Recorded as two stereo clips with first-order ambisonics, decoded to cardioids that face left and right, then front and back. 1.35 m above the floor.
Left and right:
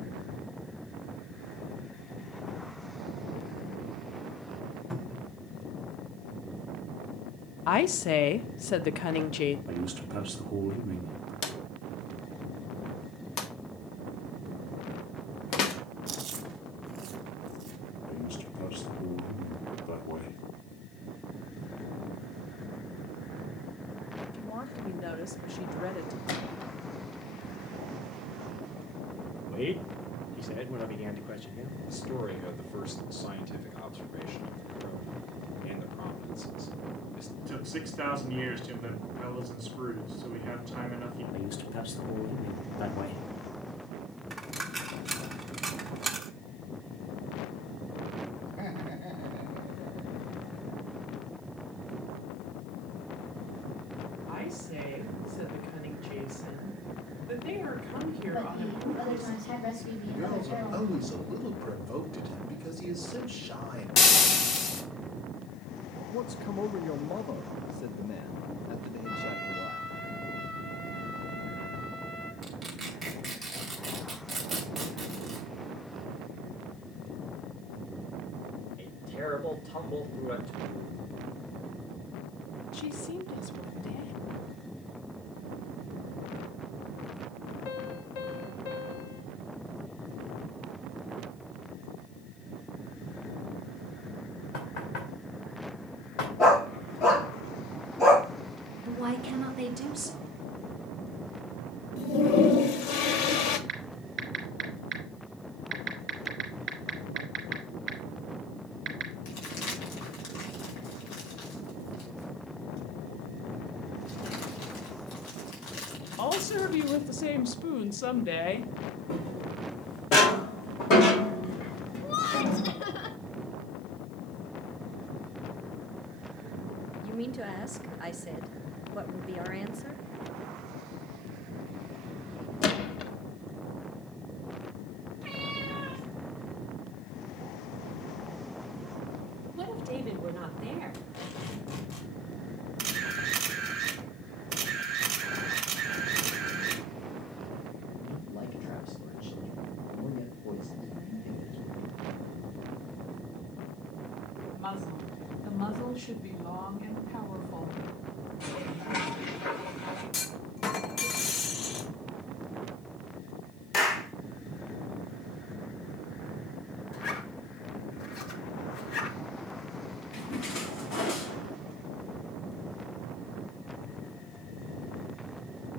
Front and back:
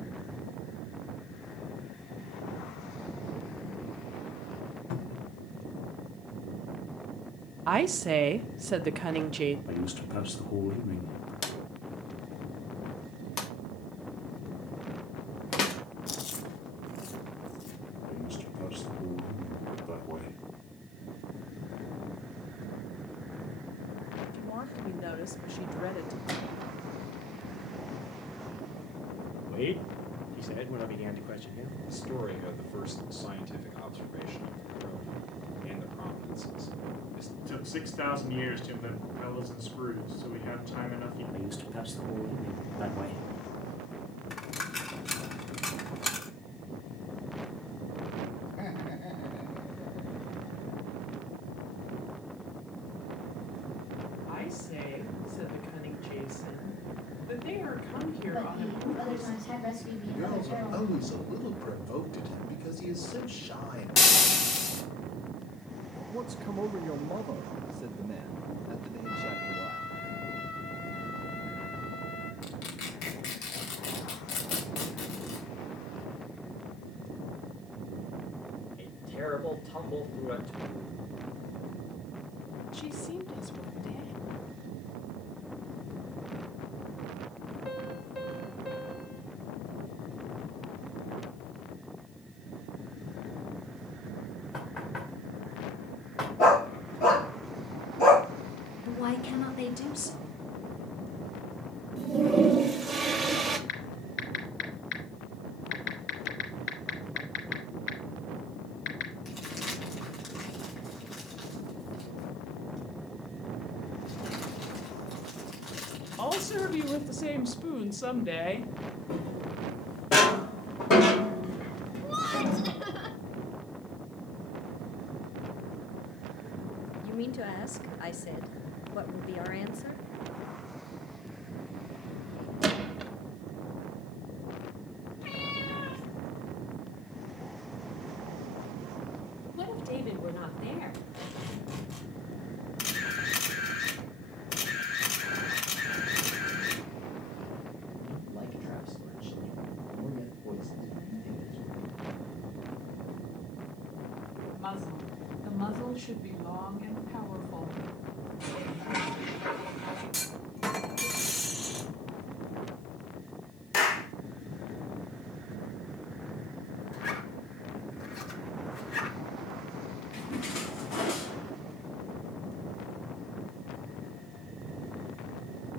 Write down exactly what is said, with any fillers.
I say, said the cunning jade. I used to pass the whole evening. I used to pass the whole evening that way. She wanted to be noticed, but she dreaded to be. Wait, he said when I began to question him. The story of the first scientific observation of the crow and the prominences. It took six thousand years to invent propellers and screws, so we have time enough. I used to pass the whole evening that way. I say, said the cunning Jason, that they are come here but on a other times had rescued me. Girls are always a little provoked at him because he is so shy. What's come over your mother? Said the man, after they had chatted a while. A terrible tumble through a tomb. She seemed as one dead. Do so. I'll serve you with the same spoon someday. What? You mean to ask? I said. What would be our answer? What if David were not there? Like a trap story, children, or yet poisoned and muzzle. The muzzle should be long and powerful.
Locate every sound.
4.9 s a cupboard door: 5° left, 0.7 m
7.7 s a woman speaking: 115° left, 0.7 m
9.7 s a man speaking: 25° right, 1.2 m
11.4 s a drawer: 45° left, 1.7 m
16.1 s chewing: 40° right, 1.0 m
18.1 s a man speaking: 80° left, 4 m
24.3 s a woman speaking: 15° left, 0.9 m
26.3 s a gunshot: 75° left, 2.5 m
29.5 s a man speaking: 15° left, 1.2 m
31.9 s a man speaking: 55° left, 2.5 m
37.4 s a man speaking: 30° right, 3.5 m
41.3 s a man speaking: 75° left, 1.6 m
44.3 s a dropped coin: 20° right, 0.9 m
48.5 s laughter: 50° left, 7 m
54.3 s a woman speaking: 15° left, 4.5 m
58.3 s a woman speaking: 60° left, 2.5 m
60.1 s a man speaking: 25° left, 4 m
64.0 s frying: 45° left, 1.6 m
66.0 s a man speaking: 105° left, 0.6 m
69.0 s a trumpet: 5° left, 1.4 m
72.4 s tearing paper: 5° right, 2.5 m
78.8 s a man speaking: 45° left, 6 m
82.7 s a woman speaking: 65° left, 1.1 m
87.7 s a piano: 75° left, 1.3 m
94.5 s knocking: 60° left, 5 m
96.4 s a dog barking: 25° left, 5.5 m
98.8 s a woman speaking: straight ahead, 2 m
102.0 s a toilet flushing: 95° left, 1.3 m
103.7 s typing on a keyboard: 35° right, 3.5 m
109.2 s crumpling: 60° left, 5.5 m
116.2 s a woman speaking: 75° left, 1.0 m
119.1 s footsteps: 50° left, 5 m; by 122.7 s 45° left, 3 m
122.0 s laughter: 80° left, 1.4 m
127.0 s a woman speaking: straight ahead, 1.0 m
132.6 s a gunshot: 100° left, 1.0 m
135.2 s a cat meowing: 15° right, 4 m
139.5 s a woman speaking: 20° right, 2.5 m
140.9 s tape being pulled: 55° left, 3.5 m
142.8 s a camera shutter: 40° right, 1.5 m
147.9 s a man speaking: 65° left, 1.5 m
154.6 s a woman speaking: 45° left, 7.5 m
158.4 s dishes clattering: 45° left, 6 m
160.1 s a clunk: 70° left, 0.9 m
163.7 s a clap: 25° left, 2.0 m
166.9 s a zipper: 45° left, 1.8 m
170.1 s a splash: 35° left, 2.5 m